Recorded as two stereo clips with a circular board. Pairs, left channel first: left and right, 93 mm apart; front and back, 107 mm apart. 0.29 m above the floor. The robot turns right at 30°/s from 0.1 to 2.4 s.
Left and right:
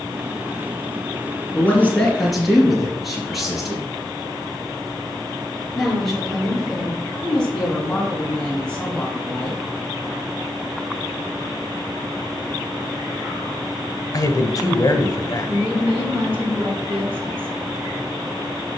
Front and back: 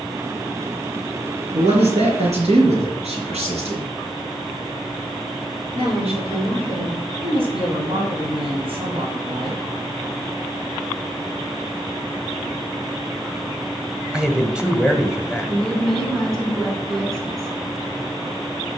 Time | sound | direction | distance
1.5 | a man speaking | 155° left | 4 m
5.8 | a woman speaking | 175° left | 4.5 m
7.2 | a woman speaking | 170° left | 2.5 m
14.1 | a man speaking | 105° left | 1.4 m
15.5 | a woman speaking | 85° right | 3 m